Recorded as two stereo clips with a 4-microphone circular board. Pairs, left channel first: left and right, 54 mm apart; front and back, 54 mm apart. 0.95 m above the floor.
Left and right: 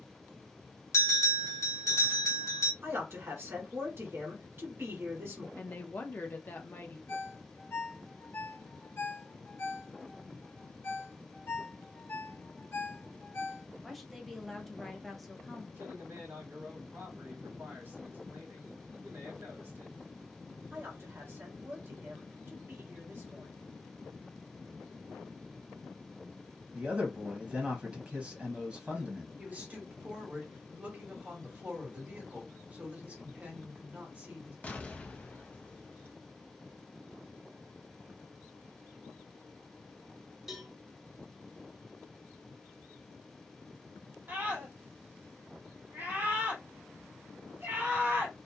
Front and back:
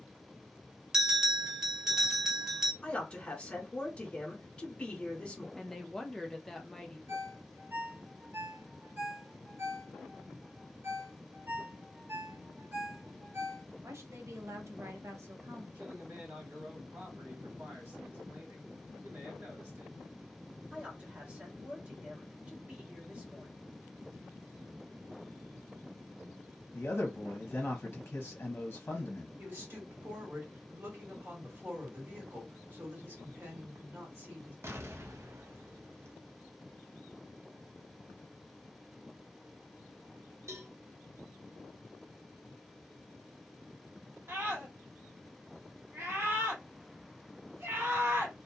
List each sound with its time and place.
0.9 s a bell: 100° left, 0.9 m
2.8 s a man speaking: 65° right, 1.3 m
5.6 s a woman speaking: 80° left, 0.5 m
7.1 s a ringtone: 135° left, 0.6 m
13.8 s a woman speaking: straight behind, 0.8 m
15.7 s a man speaking: 135° right, 1.6 m
20.7 s a man speaking: 115° right, 1.1 m
26.7 s a man speaking: 35° right, 0.7 m
29.4 s a woman speaking: 145° right, 1.5 m
34.6 s an explosion: 150° left, 0.5 m
40.5 s a cowbell: 175° right, 0.7 m
44.3 s a scream: 140° right, 1.2 m